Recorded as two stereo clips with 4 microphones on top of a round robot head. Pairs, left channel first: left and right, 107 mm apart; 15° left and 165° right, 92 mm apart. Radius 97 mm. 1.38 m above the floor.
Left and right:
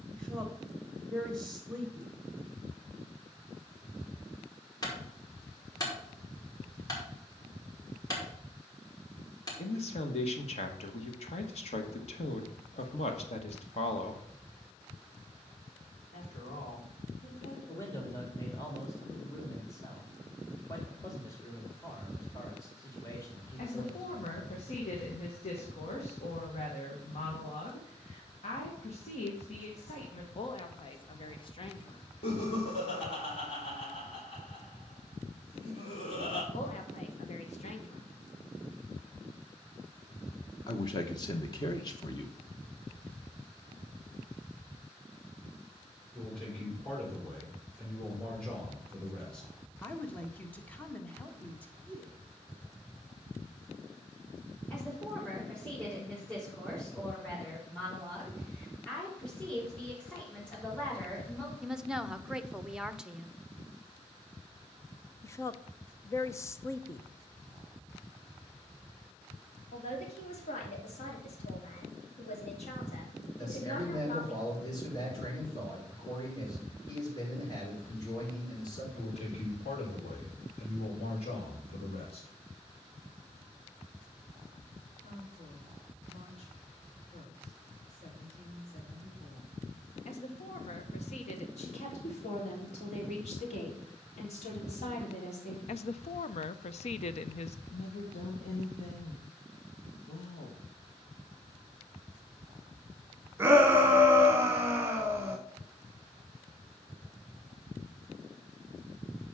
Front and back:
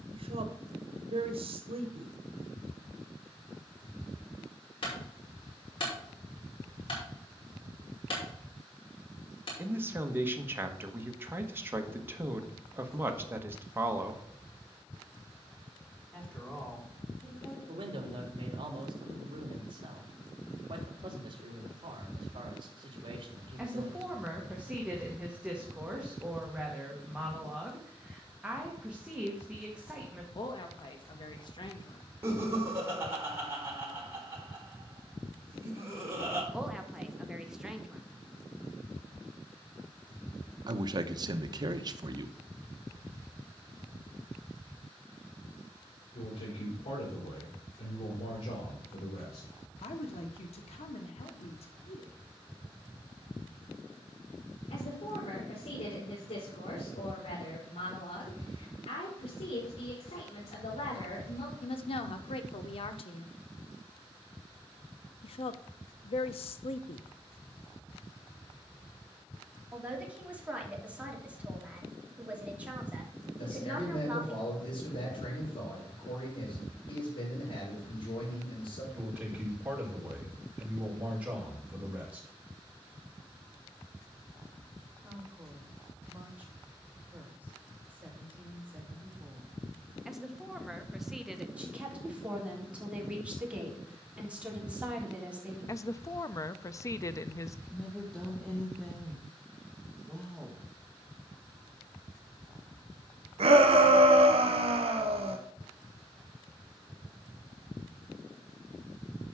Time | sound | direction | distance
0.1 | a woman speaking | 175° left | 1.5 m
4.8 | a clunk | 35° left | 5.5 m
9.6 | a man speaking | 125° left | 1.3 m
16.1 | a woman speaking | 90° left | 4.5 m
17.7 | a man speaking | 155° left | 2.5 m
23.6 | a woman speaking | 115° left | 1.8 m
30.4 | a woman speaking | 50° left | 1.5 m
32.2 | laughter | 130° left | 4.5 m
36.5 | a woman speaking | 110° left | 1.7 m
40.7 | a man speaking | 150° left | 0.9 m
46.1 | a man speaking | 10° left | 4.5 m
49.8 | a woman speaking | 15° left | 1.6 m
54.7 | a woman speaking | 15° left | 4.5 m
61.6 | a woman speaking | 5° right | 1.0 m
65.2 | a woman speaking | 25° left | 0.7 m
69.7 | a man speaking | 115° left | 3 m
73.4 | a man speaking | 30° left | 6 m
78.9 | a man speaking | 120° left | 5 m
85.0 | a woman speaking | 120° left | 5 m
90.0 | a woman speaking | 105° left | 1.6 m
91.6 | a woman speaking | 115° left | 3.5 m
95.7 | a woman speaking | 70° left | 0.5 m
97.7 | a woman speaking | 100° left | 1.9 m
103.4 | a shout | 160° right | 1.1 m